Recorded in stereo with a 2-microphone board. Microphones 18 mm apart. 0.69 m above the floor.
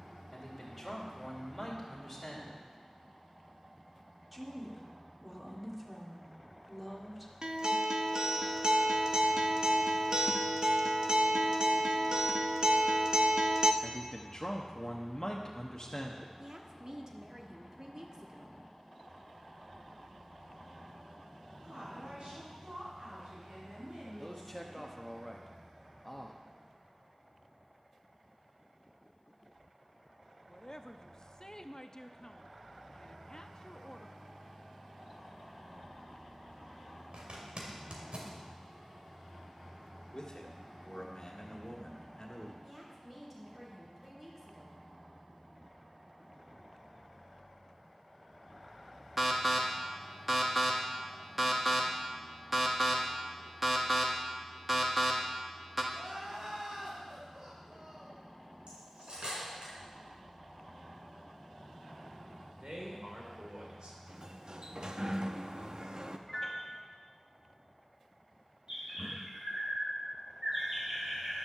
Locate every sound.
0.3 s a man speaking: 5° right (ahead or behind), 2 m
4.3 s a woman speaking: 5° right (ahead or behind), 2 m
7.4 s a guitar: 45° right (ahead or behind), 0.7 m
13.8 s a man speaking: 35° left (ahead or behind), 0.9 m
16.4 s a woman speaking: 35° right (ahead or behind), 1.4 m
21.6 s a woman speaking: 70° right (ahead or behind), 5.5 m
24.2 s a man speaking: 10° left (ahead or behind), 1.1 m
30.5 s a woman speaking: 40° left (ahead or behind), 0.6 m
37.1 s a zipper: 75° right (ahead or behind), 2 m
40.1 s a man speaking: 45° left (ahead or behind), 1.8 m
42.6 s a woman speaking: 10° right (ahead or behind), 3 m
49.2 s an alarm: 5° right (ahead or behind), 1.4 m
55.9 s crying: 40° right (ahead or behind), 3 m
58.7 s cutlery clinking: 65° right (ahead or behind), 5 m
62.5 s a man speaking: 60° right (ahead or behind), 2.5 m
64.1 s a sliding door: 45° right (ahead or behind), 0.7 m
66.3 s a piano: 15° left (ahead or behind), 1.0 m
68.7 s a bird: 55° right (ahead or behind), 6 m